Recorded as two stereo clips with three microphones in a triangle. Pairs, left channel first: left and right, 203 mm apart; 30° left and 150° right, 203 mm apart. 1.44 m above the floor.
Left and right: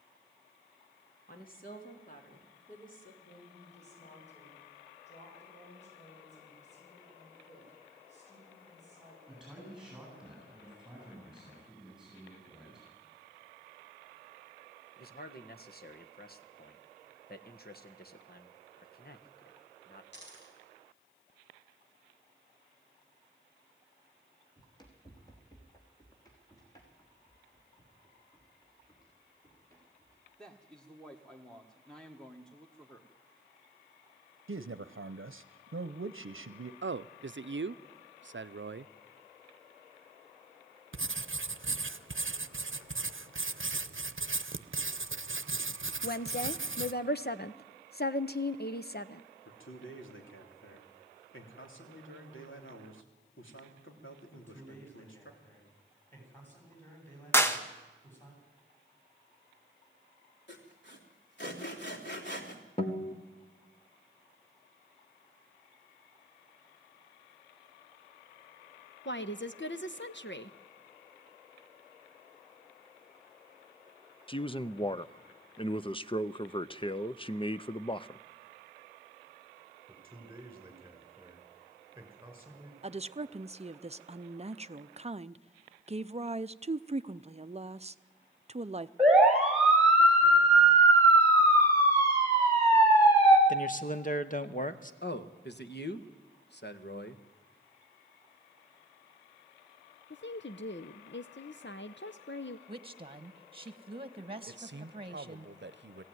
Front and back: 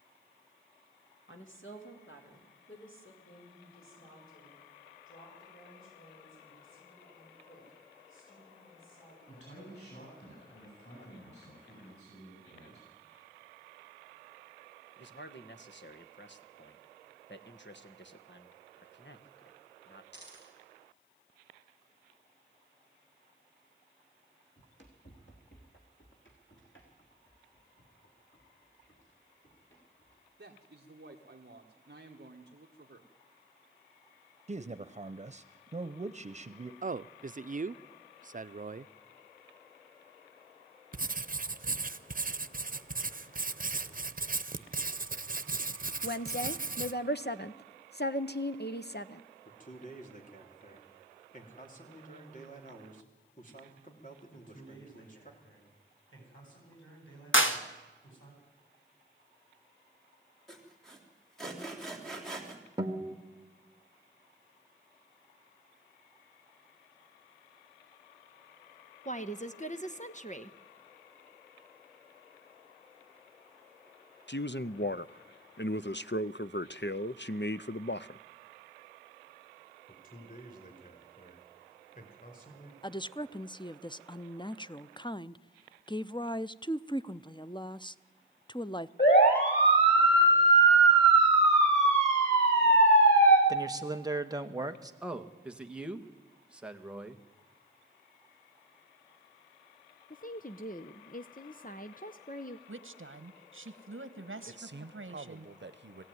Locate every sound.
1.3 s a woman speaking: 45° left, 2.5 m; by 3.1 s 40° left, 4.5 m
3.2 s a woman speaking: 35° left, 7.5 m
9.3 s a man speaking: 5° right, 9.5 m
15.0 s a man speaking: 55° left, 1.4 m
20.1 s a dropped coin: 60° left, 5 m
24.6 s running footsteps: 25° left, 3.5 m; by 30.2 s 15° left, 6.5 m
30.4 s a man speaking: 175° left, 1.4 m
34.5 s a man speaking: 90° right, 0.8 m
36.8 s a man speaking: 100° right, 0.5 m
40.9 s writing: 100° right, 0.7 m
46.0 s a woman speaking: 60° left, 0.8 m
49.5 s a man speaking: 80° left, 3.5 m
54.3 s a man speaking: 10° left, 8.5 m
57.3 s a clap: 15° left, 1.4 m
60.5 s sawing: 120° left, 3.5 m
62.8 s a guitar: 145° left, 1.8 m
69.0 s a woman speaking: 80° left, 0.9 m
74.3 s a man speaking: 35° left, 0.5 m
79.9 s a man speaking: 15° right, 5 m
82.8 s a woman speaking: 40° right, 0.5 m
89.0 s a siren: 5° right, 5 m; by 93.4 s 25° left, 5.5 m
93.5 s a man speaking: 140° left, 1.1 m
95.0 s a man speaking: 125° left, 1.3 m
100.1 s a woman speaking: 70° left, 0.6 m
102.7 s a woman speaking: 155° right, 1.2 m
104.5 s a man speaking: 120° right, 0.8 m